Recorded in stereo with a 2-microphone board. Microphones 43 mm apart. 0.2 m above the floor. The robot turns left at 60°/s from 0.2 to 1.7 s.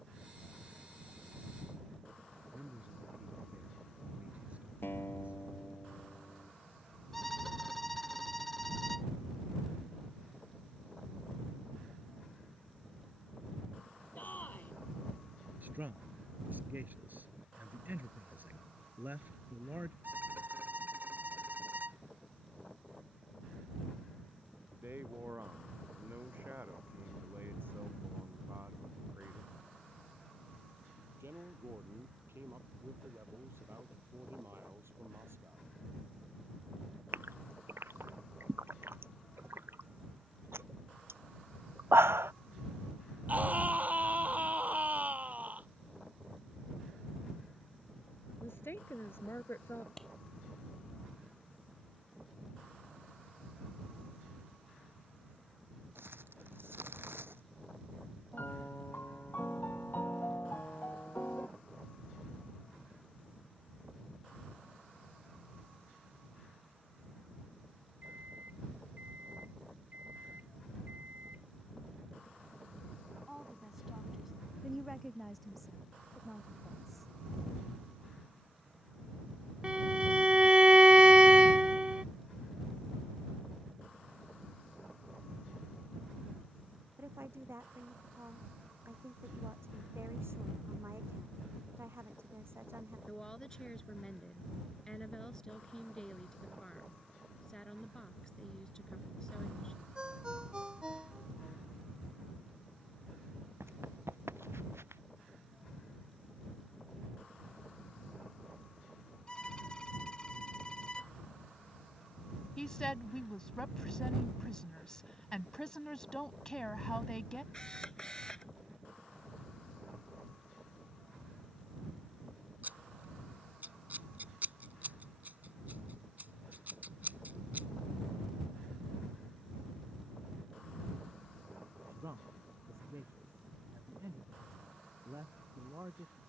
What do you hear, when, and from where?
2.5 s a man speaking: 35° right (ahead or behind)
4.8 s a guitar: 65° left (ahead or behind)
7.1 s a violin: 5° left (ahead or behind)
14.2 s a shout: 45° left (ahead or behind)
15.6 s a man speaking: 50° right (ahead or behind)
20.0 s a violin: 50° right (ahead or behind)
24.7 s a man speaking: 55° right (ahead or behind)
31.2 s a man speaking: 75° right (ahead or behind)
37.1 s a gasp: 75° right (ahead or behind)
43.3 s a scream: 35° right (ahead or behind)
48.4 s a woman speaking: 65° left (ahead or behind)
50.0 s a clap: 10° left (ahead or behind)
56.0 s crumpling: 65° right (ahead or behind)
58.3 s a piano: 50° left (ahead or behind)
68.0 s a microwave: 45° right (ahead or behind)
73.3 s a woman speaking: 10° right (ahead or behind)
74.6 s a woman speaking: centre (ahead or behind)
79.6 s a violin: 25° right (ahead or behind)
87.0 s a woman speaking: 75° right (ahead or behind)
93.1 s a woman speaking: 15° left (ahead or behind)
100.0 s a ringtone: 25° right (ahead or behind)
103.6 s running footsteps: 90° right
109.3 s a violin: 20° left (ahead or behind)
112.6 s a woman speaking: 15° left (ahead or behind)
117.5 s a camera shutter: 20° left (ahead or behind)
122.6 s scissors: 45° right (ahead or behind)
131.8 s a man speaking: 85° right